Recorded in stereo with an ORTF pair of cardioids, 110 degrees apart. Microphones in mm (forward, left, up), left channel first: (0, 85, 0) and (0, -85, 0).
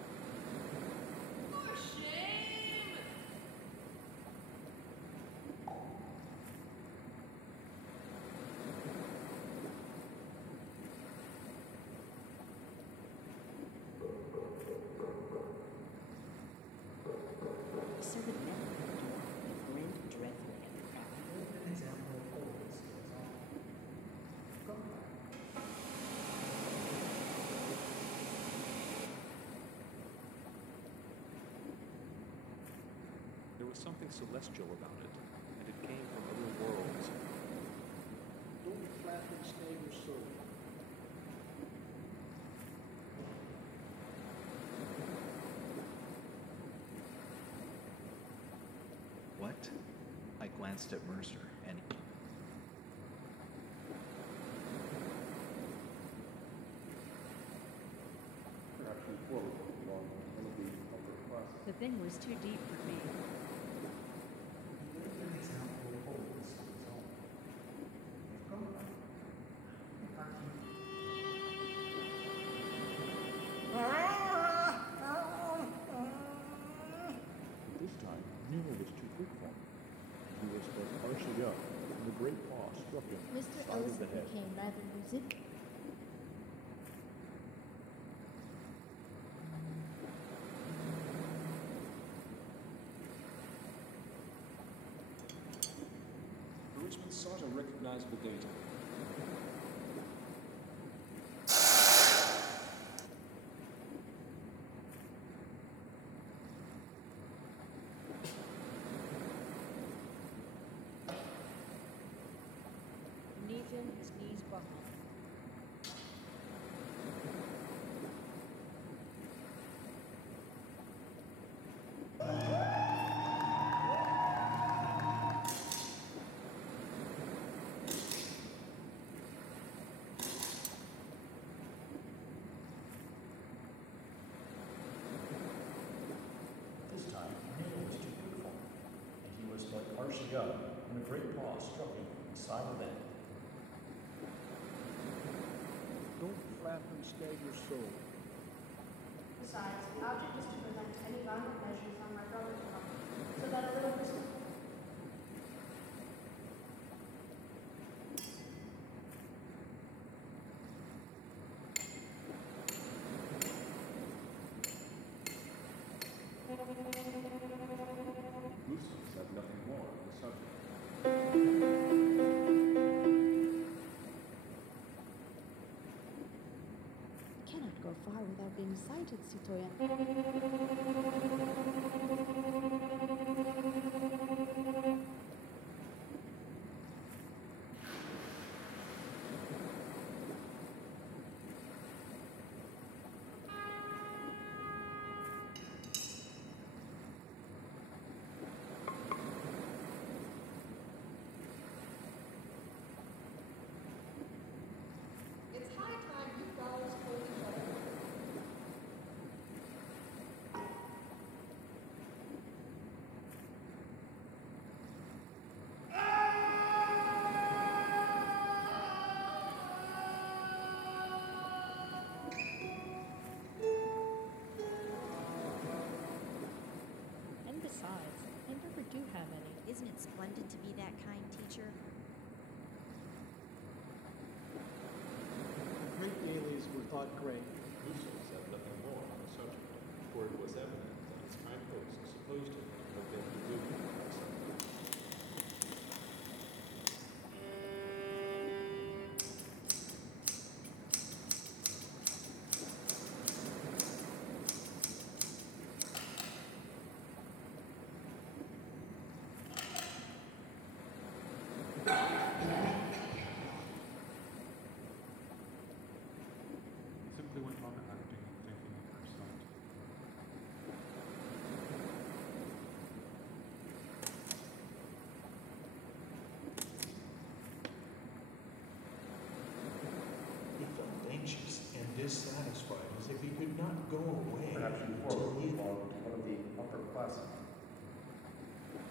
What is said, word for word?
For shame! The servant met him at the door and grinned dreadfully at the crowd. An example of always goes on. Go on. There was something celestial about it, and it came from other worlds. Don't flap and stay your soul. What? I glanced at Mercer, and he... The thing was too deep for me. This time, Nemo was too quick for him. He was but partially up, and the great paw struck him. Mister Ellison became rather lucid. Richmond sought a recognizable data. Beneath him, his knees buckled. This time, Nemo was too quick for him, and he was but partially up, and a great paw struck him from the side of the head. Don't flap and stag your soul. Besides, the object is to prevent any violent measures on my brother's part, so that a little respect. Lucy said nothing more on the subject. Cannot go far without being sighted, citoyen. It's high time you fellows told each other. And besides, I never do have any. Isn't it splendid to be that kind, teacher? Great dailies were thought great. Rousseau said nothing more on the subject, for it was evident that his kind host supposed him to have been deluded by something. Simply went on acting and thinking of her son. He felt anxious and dissatisfied, as if he could not go away. Perhaps you forward he... one of the upper classes.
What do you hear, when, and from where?
1.5 s a shout: 30° right, 4 m
5.7 s a pop: straight ahead, 5.5 m
14.0 s knocking: 35° left, 7.5 m
18.0 s a woman speaking: 50° left, 2.5 m
21.1 s a man speaking: 15° right, 4.5 m
25.3 s a hair dryer: 60° right, 2.5 m
33.6 s a man speaking: 50° right, 0.8 m
38.6 s a man speaking: 45° right, 3 m
43.1 s a crack: 25° right, 9.5 m
49.4 s a man speaking: 5° left, 1.4 m
51.9 s a drawer: 35° right, 0.8 m
58.8 s a man speaking: 45° right, 2.5 m
61.7 s a woman speaking: 65° left, 0.8 m
64.8 s a man speaking: 15° right, 8.5 m
70.6 s a violin: 55° left, 1.3 m
73.7 s crying: 15° right, 1.5 m
77.7 s a man speaking: 45° right, 0.9 m
83.3 s a woman speaking: 25° left, 1.9 m
85.3 s a finger snap: 65° right, 0.6 m
89.4 s a phone buzzing: 10° left, 2 m
95.2 s dishes clattering: 65° right, 0.7 m
96.7 s a man speaking: 30° right, 2.0 m
101.5 s a hiss: 20° right, 0.5 m
108.2 s a snare drum: 60° left, 2 m
111.1 s a microwave: 20° right, 6.5 m
113.4 s a woman speaking: 35° right, 1.3 m
115.8 s a snare drum: 70° left, 9 m
122.2 s a clap: 20° left, 4 m
125.4 s a camera shutter: 35° right, 8.5 m
130.6 s cutlery clinking: 30° right, 0.9 m
136.8 s a man speaking: 15° right, 5.5 m
146.2 s a man speaking: 15° right, 1.0 m
149.4 s a woman speaking: 15° left, 8 m
158.2 s a clink: 45° right, 3.5 m
161.8 s hammering: straight ahead, 3 m
166.5 s a violin: 10° left, 0.7 m
168.7 s a man speaking: 20° right, 2.5 m
171.0 s a piano: 45° right, 0.6 m
177.4 s a woman speaking: 30° left, 1.0 m
179.8 s a violin: 65° right, 1.1 m
187.7 s a splash: 10° right, 9 m
193.3 s a trumpet: 40° right, 7.5 m
195.6 s dishes clattering: 70° right, 4.5 m
198.9 s frying: 40° left, 1.2 m
205.5 s a woman speaking: 30° right, 5 m
210.5 s a piano: 20° right, 4 m
215.9 s a scream: 60° right, 3 m
222.1 s a guitar: 65° right, 6.5 m
227.4 s a woman speaking: 30° right, 0.7 m
229.7 s a woman speaking: 65° left, 0.6 m
235.8 s a man speaking: 25° left, 2.0 m
237.8 s a man speaking: 45° right, 4 m
244.6 s frying: 35° left, 1.1 m
247.3 s a violin: 50° right, 3 m
249.2 s scissors: 10° right, 1.6 m
255.9 s a camera shutter: 30° left, 4 m
261.9 s a dog barking: 50° right, 7.5 m
267.1 s a man speaking: 10° left, 3 m
274.0 s a camera shutter: 10° right, 1.0 m
277.6 s a drawer: 45° right, 1.1 m
280.6 s a man speaking: 40° left, 4 m
284.5 s a man speaking: 15° left, 5.5 m